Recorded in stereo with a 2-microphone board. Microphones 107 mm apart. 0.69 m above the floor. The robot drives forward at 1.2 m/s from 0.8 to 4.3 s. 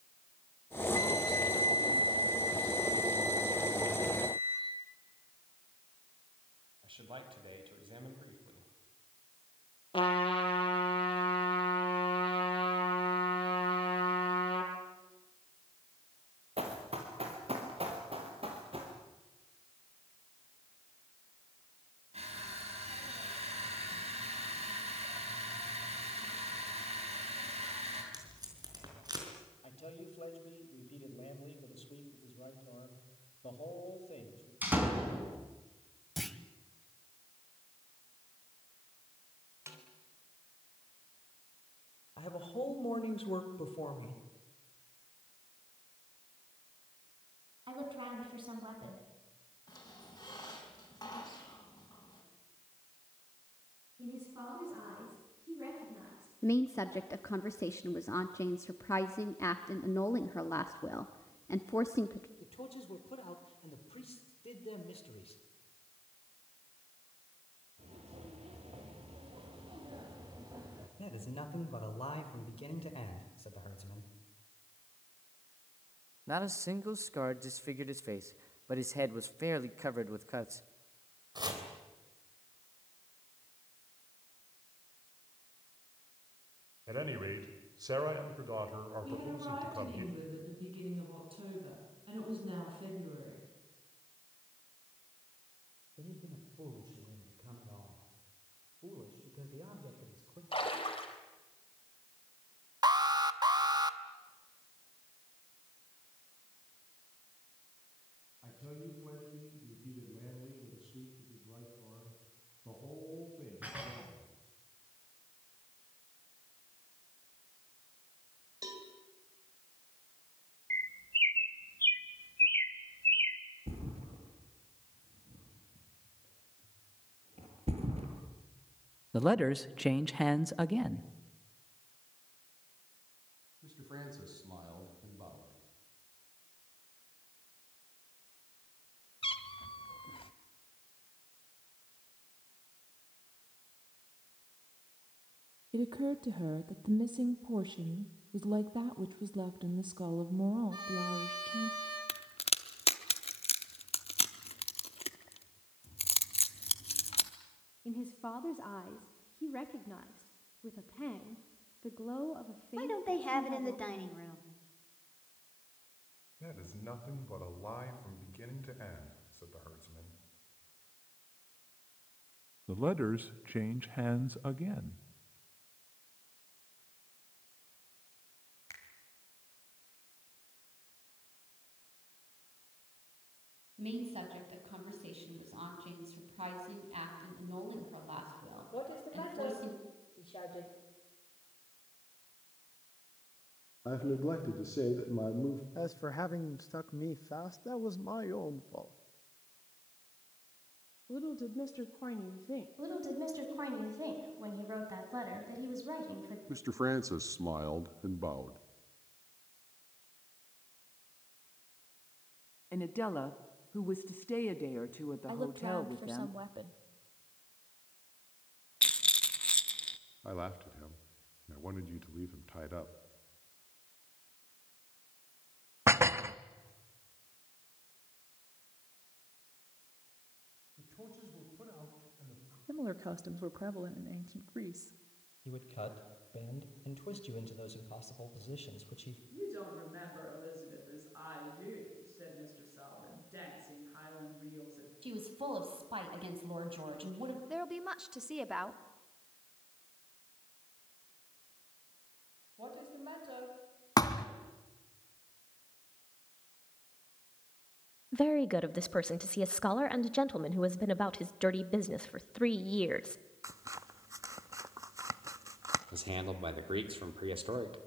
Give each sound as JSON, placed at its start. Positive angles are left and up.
{"t": 0.9, "sound": "a flute", "side_deg": -80, "distance_m": 1.6}
{"t": 6.8, "sound": "a man speaking", "side_deg": -55, "distance_m": 4.0}
{"t": 9.9, "sound": "a trumpet", "side_deg": 50, "distance_m": 4.0}
{"t": 16.6, "sound": "running footsteps", "side_deg": -70, "distance_m": 4.5}
{"t": 22.1, "sound": "crushing", "side_deg": -80, "distance_m": 4.5}
{"t": 28.1, "sound": "tape being pulled", "side_deg": -40, "distance_m": 5.0}
{"t": 29.6, "sound": "a man speaking", "side_deg": 75, "distance_m": 3.5}
{"t": 34.6, "sound": "a door slam", "side_deg": -15, "distance_m": 6.0}
{"t": 36.2, "sound": "a clunk", "side_deg": 0, "distance_m": 1.3}
{"t": 39.7, "sound": "a snare drum", "side_deg": -25, "distance_m": 3.0}
{"t": 42.2, "sound": "a woman speaking", "side_deg": 60, "distance_m": 3.0}
{"t": 47.7, "sound": "a woman speaking", "side_deg": -50, "distance_m": 6.0}
{"t": 49.7, "sound": "a squeak", "side_deg": 35, "distance_m": 5.0}
{"t": 54.0, "sound": "a woman speaking", "side_deg": -35, "distance_m": 9.0}
{"t": 56.4, "sound": "a woman speaking", "side_deg": 25, "distance_m": 1.0}
{"t": 62.4, "sound": "a man speaking", "side_deg": 65, "distance_m": 2.5}
{"t": 67.8, "sound": "footsteps", "side_deg": -80, "distance_m": 5.0}
{"t": 71.0, "sound": "a man speaking", "side_deg": 60, "distance_m": 2.5}
{"t": 76.3, "sound": "a man speaking", "side_deg": -30, "distance_m": 0.6}
{"t": 81.3, "sound": "chopping", "side_deg": -40, "distance_m": 3.5}
{"t": 86.9, "sound": "a man speaking", "side_deg": -40, "distance_m": 3.0}
{"t": 89.0, "sound": "a woman speaking", "side_deg": -55, "distance_m": 8.5}
{"t": 96.0, "sound": "a man speaking", "side_deg": -45, "distance_m": 3.5}
{"t": 100.5, "sound": "a splash", "side_deg": 55, "distance_m": 3.5}
{"t": 102.8, "sound": "an alarm", "side_deg": -40, "distance_m": 1.0}
{"t": 108.4, "sound": "a man speaking", "side_deg": -10, "distance_m": 4.5}
{"t": 113.6, "sound": "dishes clattering", "side_deg": -15, "distance_m": 6.5}
{"t": 118.6, "sound": "a cowbell", "side_deg": -35, "distance_m": 3.5}
{"t": 120.7, "sound": "a bird", "side_deg": 20, "distance_m": 1.1}
{"t": 123.7, "sound": "a thud", "side_deg": -80, "distance_m": 5.0}
{"t": 127.7, "sound": "a thud", "side_deg": -75, "distance_m": 3.5}
{"t": 129.1, "sound": "a man speaking", "side_deg": 0, "distance_m": 0.7}
{"t": 133.6, "sound": "a man speaking", "side_deg": -40, "distance_m": 4.5}
{"t": 139.2, "sound": "a cat meowing", "side_deg": 55, "distance_m": 1.0}
{"t": 145.7, "sound": "a woman speaking", "side_deg": -45, "distance_m": 0.9}
{"t": 150.7, "sound": "a violin", "side_deg": -40, "distance_m": 8.0}
{"t": 152.1, "sound": "a crack", "side_deg": 65, "distance_m": 0.9}
{"t": 157.8, "sound": "a woman speaking", "side_deg": 15, "distance_m": 1.2}
{"t": 162.8, "sound": "a woman speaking", "side_deg": 10, "distance_m": 2.5}
{"t": 166.4, "sound": "a man speaking", "side_deg": 20, "distance_m": 3.5}
{"t": 172.7, "sound": "a man speaking", "side_deg": -15, "distance_m": 0.5}
{"t": 178.7, "sound": "a finger snap", "side_deg": 30, "distance_m": 3.5}
{"t": 183.8, "sound": "a woman speaking", "side_deg": -75, "distance_m": 5.0}
{"t": 188.7, "sound": "a woman speaking", "side_deg": 50, "distance_m": 3.5}
{"t": 193.8, "sound": "a man speaking", "side_deg": 30, "distance_m": 1.8}
{"t": 195.8, "sound": "a man speaking", "side_deg": 30, "distance_m": 0.6}
{"t": 201.1, "sound": "a woman speaking", "side_deg": 30, "distance_m": 1.3}
{"t": 202.8, "sound": "a woman speaking", "side_deg": -30, "distance_m": 5.0}
{"t": 206.5, "sound": "a man speaking", "side_deg": -30, "distance_m": 0.8}
{"t": 212.7, "sound": "a woman speaking", "side_deg": 15, "distance_m": 0.9}
{"t": 215.3, "sound": "a woman speaking", "side_deg": -50, "distance_m": 1.1}
{"t": 218.8, "sound": "a rattle", "side_deg": 10, "distance_m": 0.8}
{"t": 220.2, "sound": "a man speaking", "side_deg": -10, "distance_m": 1.0}
{"t": 225.9, "sound": "dishes clattering", "side_deg": -25, "distance_m": 0.6}
{"t": 230.8, "sound": "a man speaking", "side_deg": -25, "distance_m": 4.0}
{"t": 232.7, "sound": "a woman speaking", "side_deg": -35, "distance_m": 1.1}
{"t": 235.4, "sound": "a man speaking", "side_deg": 80, "distance_m": 3.0}
{"t": 239.3, "sound": "a woman speaking", "side_deg": -25, "distance_m": 9.0}
{"t": 245.0, "sound": "a woman speaking", "side_deg": -60, "distance_m": 4.0}
{"t": 247.5, "sound": "a woman speaking", "side_deg": -5, "distance_m": 1.2}
{"t": 252.6, "sound": "a woman speaking", "side_deg": -50, "distance_m": 5.5}
{"t": 254.0, "sound": "a thud", "side_deg": 35, "distance_m": 1.2}
{"t": 258.1, "sound": "a woman speaking", "side_deg": 10, "distance_m": 0.7}
{"t": 263.4, "sound": "scissors", "side_deg": -30, "distance_m": 0.6}
{"t": 265.9, "sound": "a man speaking", "side_deg": -60, "distance_m": 2.0}